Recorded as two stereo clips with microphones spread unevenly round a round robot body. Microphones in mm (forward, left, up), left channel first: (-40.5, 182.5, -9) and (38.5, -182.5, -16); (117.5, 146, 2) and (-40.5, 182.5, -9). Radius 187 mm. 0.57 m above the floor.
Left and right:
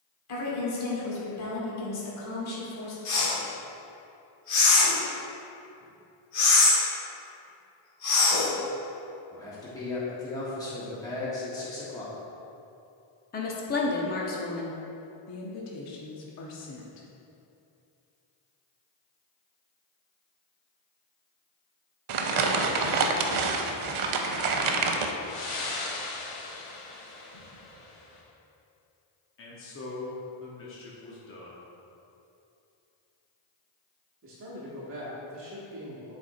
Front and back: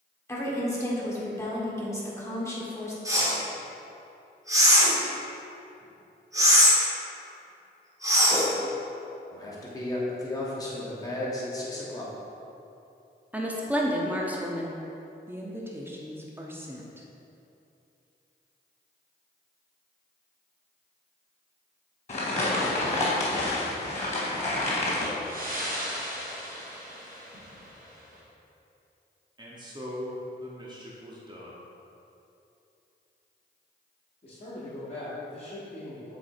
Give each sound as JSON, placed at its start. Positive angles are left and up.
{"t": 0.3, "sound": "a woman speaking", "azimuth_deg": 60, "distance_m": 1.9}
{"t": 3.0, "sound": "a whoosh", "azimuth_deg": 105, "distance_m": 1.9}
{"t": 9.3, "sound": "a man speaking", "azimuth_deg": 30, "distance_m": 1.2}
{"t": 13.3, "sound": "a woman speaking", "azimuth_deg": 110, "distance_m": 0.7}
{"t": 15.3, "sound": "a woman speaking", "azimuth_deg": 105, "distance_m": 0.7}
{"t": 22.1, "sound": "crumpling", "azimuth_deg": -55, "distance_m": 0.5}
{"t": 25.2, "sound": "breathing", "azimuth_deg": 140, "distance_m": 2.0}
{"t": 29.4, "sound": "a man speaking", "azimuth_deg": 135, "distance_m": 0.8}
{"t": 34.2, "sound": "a man speaking", "azimuth_deg": -50, "distance_m": 1.1}